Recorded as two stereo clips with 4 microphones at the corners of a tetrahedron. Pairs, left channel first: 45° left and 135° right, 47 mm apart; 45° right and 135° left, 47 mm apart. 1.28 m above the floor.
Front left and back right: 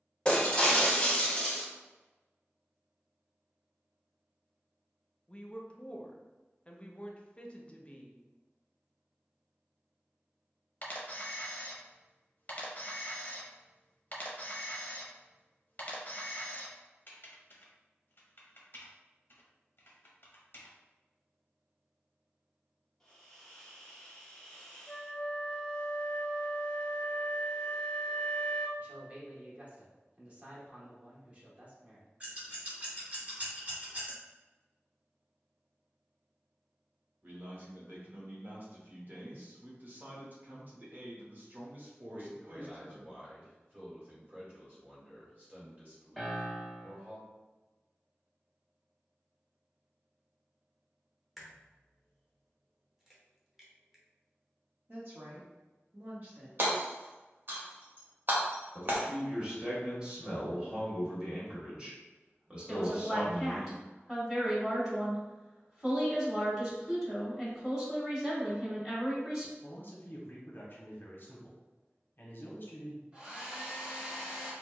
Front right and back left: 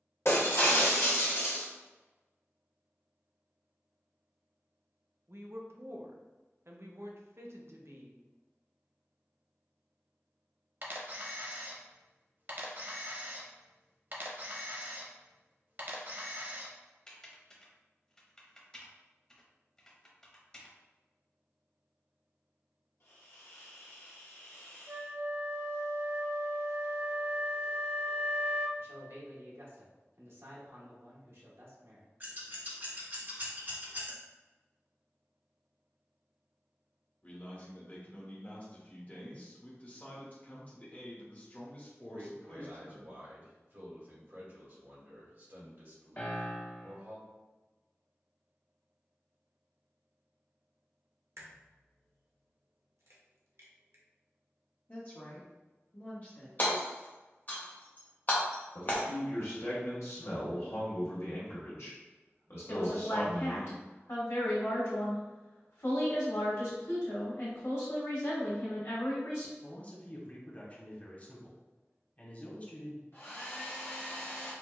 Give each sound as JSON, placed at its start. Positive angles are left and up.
{"t": 0.2, "sound": "breaking glass", "azimuth_deg": -25, "distance_m": 0.8}
{"t": 5.3, "sound": "a woman speaking", "azimuth_deg": 110, "distance_m": 0.5}
{"t": 10.8, "sound": "a camera shutter", "azimuth_deg": 95, "distance_m": 0.6}
{"t": 17.1, "sound": "typing on a keyboard", "azimuth_deg": 25, "distance_m": 0.7}
{"t": 23.0, "sound": "a hiss", "azimuth_deg": -35, "distance_m": 0.8}
{"t": 24.9, "sound": "a flute", "azimuth_deg": 115, "distance_m": 0.6}
{"t": 28.8, "sound": "a man speaking", "azimuth_deg": 160, "distance_m": 1.0}
{"t": 32.2, "sound": "scissors", "azimuth_deg": 170, "distance_m": 1.4}
{"t": 37.2, "sound": "a man speaking", "azimuth_deg": -100, "distance_m": 0.9}
{"t": 42.1, "sound": "a man speaking", "azimuth_deg": 170, "distance_m": 1.9}
{"t": 46.2, "sound": "a piano", "azimuth_deg": -50, "distance_m": 0.8}
{"t": 51.4, "sound": "a crack", "azimuth_deg": 140, "distance_m": 0.7}
{"t": 54.9, "sound": "a woman speaking", "azimuth_deg": -90, "distance_m": 0.8}
{"t": 56.6, "sound": "hammering", "azimuth_deg": -95, "distance_m": 0.7}
{"t": 58.8, "sound": "a man speaking", "azimuth_deg": -65, "distance_m": 1.4}
{"t": 62.7, "sound": "a woman speaking", "azimuth_deg": -50, "distance_m": 1.6}
{"t": 69.6, "sound": "a man speaking", "azimuth_deg": 10, "distance_m": 0.8}
{"t": 73.1, "sound": "a hair dryer", "azimuth_deg": -70, "distance_m": 1.4}